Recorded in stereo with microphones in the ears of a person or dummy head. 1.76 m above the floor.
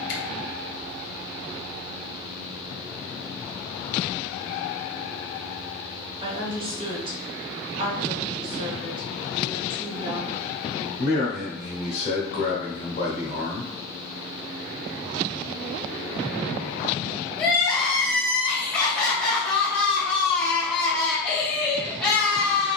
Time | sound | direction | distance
0.1 | a camera shutter | 55° left (ahead or behind) | 1.2 m
6.2 | a woman speaking | 30° right (ahead or behind) | 1.5 m
11.0 | a man speaking | 40° left (ahead or behind) | 0.9 m
17.4 | crying | 5° left (ahead or behind) | 1.4 m